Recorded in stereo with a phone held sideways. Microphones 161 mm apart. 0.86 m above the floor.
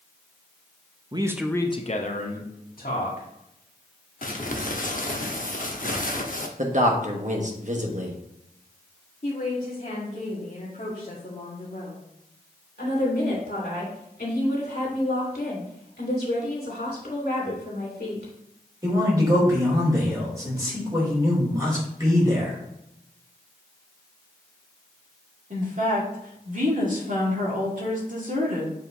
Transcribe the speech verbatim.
We used to read together and talk. The doctor winced visibly. He waved his hand gaily and approached us along the road. Another minute, thought I, and he would have had me locked in, and as ready as a hospital rabbit for my fate. He wanted to go beyond the hills and seek what he knew must be there. In fact, Venus found her altars deserted.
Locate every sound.
1.1 s a man speaking: 30° right (ahead or behind), 0.7 m; by 3.3 s 65° left (ahead or behind), 2 m
4.2 s crumpling: 60° left (ahead or behind), 0.8 m
6.6 s a man speaking: 50° right (ahead or behind), 1.1 m
9.2 s a woman speaking: 50° left (ahead or behind), 1.5 m
12.8 s a woman speaking: 75° left (ahead or behind), 2.5 m
18.8 s a man speaking: 20° right (ahead or behind), 3 m
25.5 s a woman speaking: 55° right (ahead or behind), 1.9 m